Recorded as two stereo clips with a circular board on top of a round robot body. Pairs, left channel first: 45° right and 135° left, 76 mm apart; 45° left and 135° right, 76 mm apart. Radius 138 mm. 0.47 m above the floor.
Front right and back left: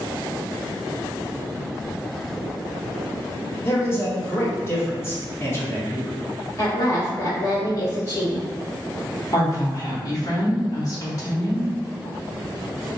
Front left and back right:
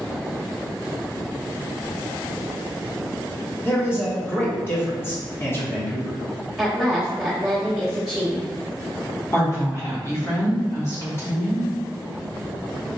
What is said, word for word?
There is a great difference, answered Vancouver. At last that landing is achieved. Art thou happy, friend? asked D'Artagnan.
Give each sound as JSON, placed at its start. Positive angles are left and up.
{"t": 3.6, "sound": "a man speaking", "azimuth_deg": 0, "distance_m": 1.6}
{"t": 6.6, "sound": "a woman speaking", "azimuth_deg": -55, "distance_m": 1.2}
{"t": 9.3, "sound": "a woman speaking", "azimuth_deg": 0, "distance_m": 1.2}